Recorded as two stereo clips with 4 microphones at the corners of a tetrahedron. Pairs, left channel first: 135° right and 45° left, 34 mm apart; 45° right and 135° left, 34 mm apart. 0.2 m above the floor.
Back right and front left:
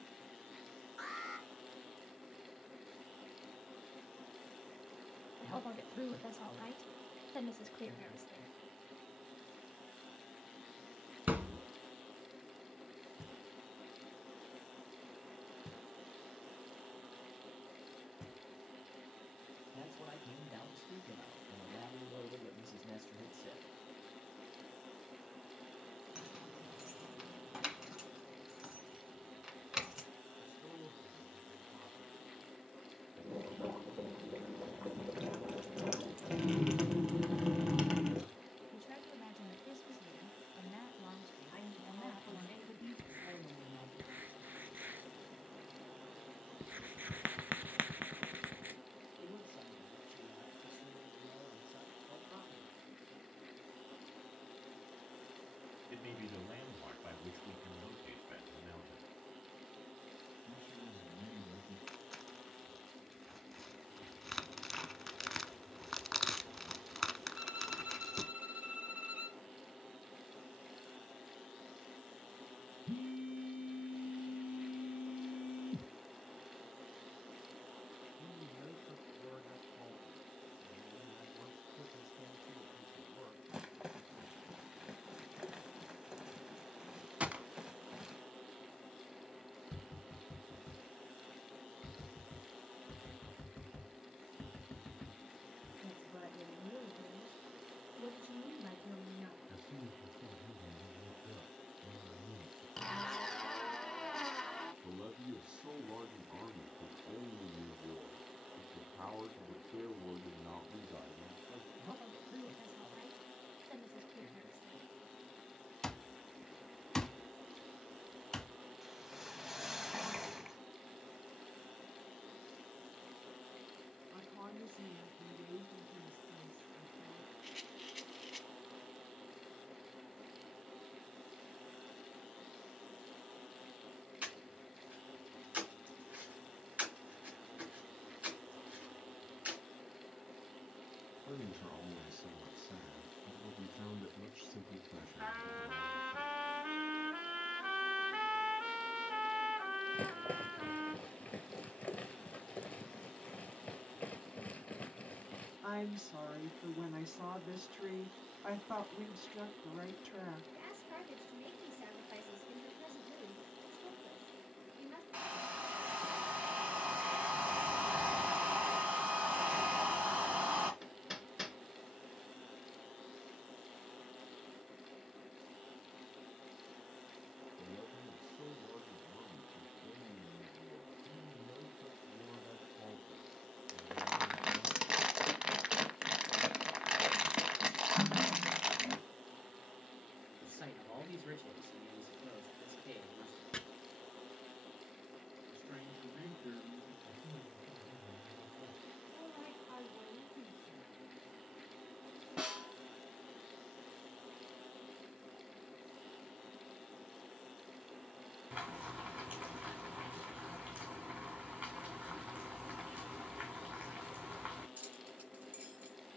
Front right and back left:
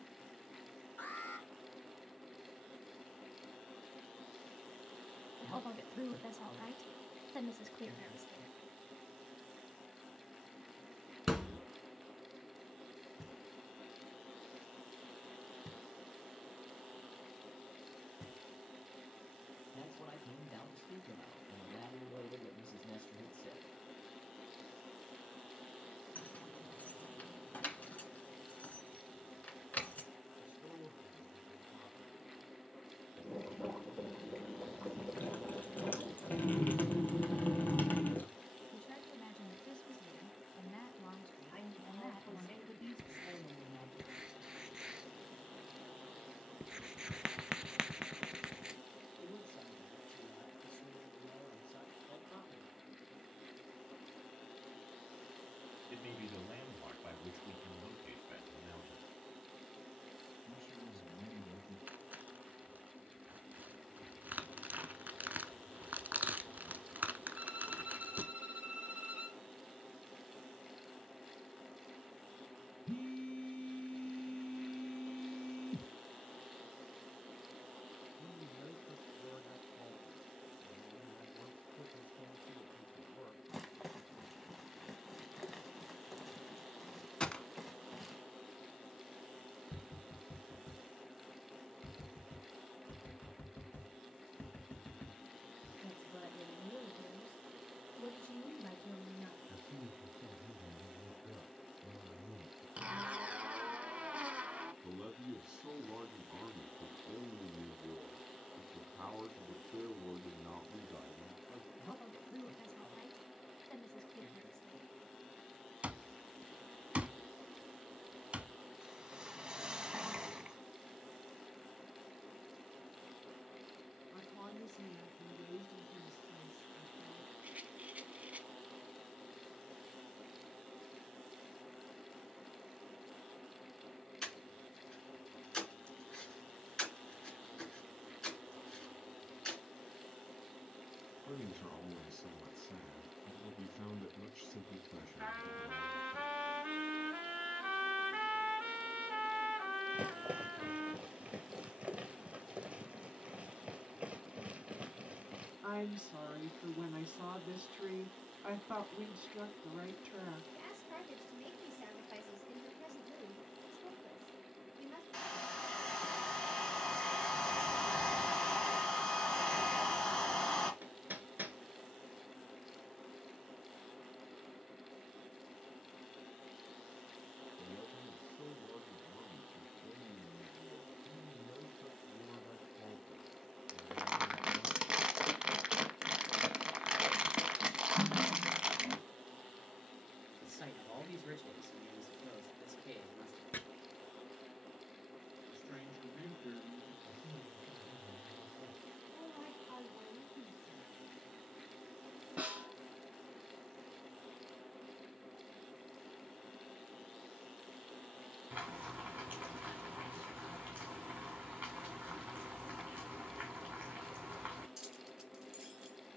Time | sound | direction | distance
1.0 | an alarm | 35° right | 2.5 m
5.4 | a woman speaking | 115° right | 1.1 m
11.3 | a thud | 50° left | 1.1 m
13.2 | knocking | 85° left | 1.0 m
19.7 | a man speaking | 35° right | 1.4 m
26.1 | keys jangling | 20° right | 1.7 m
30.4 | a man speaking | 85° left | 2.5 m
33.2 | boiling | 55° left | 4 m
35.2 | dripping | 25° right | 1.8 m
38.7 | a woman speaking | 45° right | 1.2 m
41.5 | a man speaking | 105° right | 1.8 m
43.0 | writing | 70° left | 0.5 m
49.2 | a man speaking | 10° left | 2.5 m
55.9 | a man speaking | 65° left | 4 m
60.5 | a man speaking | 40° left | 3.5 m
61.9 | tearing paper | 140° left | 0.7 m
67.3 | a violin | 90° left | 1.1 m
72.9 | a phone buzzing | 10° left | 1.7 m
78.2 | a man speaking | 35° right | 1.8 m
83.5 | a rattle | 50° left | 0.8 m
87.2 | a gunshot | 15° left | 0.7 m
89.7 | tapping | 60° right | 2.5 m
95.8 | a woman speaking | 25° left | 2.5 m
99.5 | a man speaking | 105° left | 2.5 m
102.8 | a zipper | 155° left | 1.0 m
104.8 | a man speaking | 85° left | 1.5 m
111.8 | a woman speaking | 20° left | 1.5 m
115.8 | an alarm clock | 155° left | 0.5 m
118.8 | a whoosh | 115° left | 0.6 m
124.1 | a woman speaking | 40° left | 2.5 m
127.4 | a rattle | 135° left | 0.5 m
134.2 | breathing | 20° left | 3 m
141.2 | a man speaking | 25° left | 1.8 m
145.2 | a trumpet | 95° left | 3 m
149.9 | a rattle | 175° right | 0.8 m
155.6 | a woman speaking | 95° left | 1.4 m
160.5 | a woman speaking | 45° left | 3.5 m
165.1 | a hair dryer | 25° left | 2 m
170.8 | hammering | 125° left | 1.2 m
177.6 | a man speaking | 30° right | 2 m
181.1 | a man speaking | 5° right | 1.2 m
183.7 | crumpling | 90° left | 0.8 m
188.0 | a running tap | 140° left | 0.6 m
190.4 | a man speaking | 60° left | 3 m
193.5 | chopping | 70° right | 0.7 m
195.5 | a man speaking | 50° left | 3.5 m
197.0 | a man speaking | 40° left | 3.5 m
199.1 | a woman speaking | 65° left | 1.5 m
202.4 | a snare drum | 100° left | 2 m
208.5 | frying | 95° left | 3.5 m
214.8 | keys jangling | 65° left | 1.7 m